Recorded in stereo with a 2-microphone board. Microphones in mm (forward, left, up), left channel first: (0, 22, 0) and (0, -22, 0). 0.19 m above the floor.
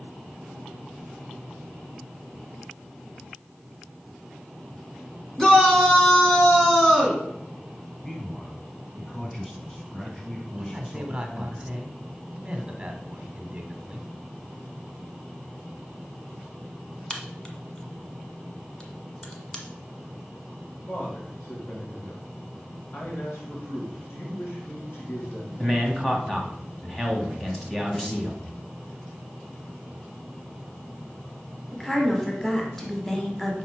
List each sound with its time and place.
5.4 s a shout: 10° left (ahead or behind), 1.8 m
8.0 s a man speaking: 15° left (ahead or behind), 1.7 m
10.6 s a man speaking: 25° right (ahead or behind), 1.0 m
17.1 s a crack: 15° left (ahead or behind), 1.0 m
20.9 s a man speaking: 65° left (ahead or behind), 3 m
25.6 s a man speaking: 15° left (ahead or behind), 1.2 m
31.7 s a woman speaking: 10° left (ahead or behind), 1.1 m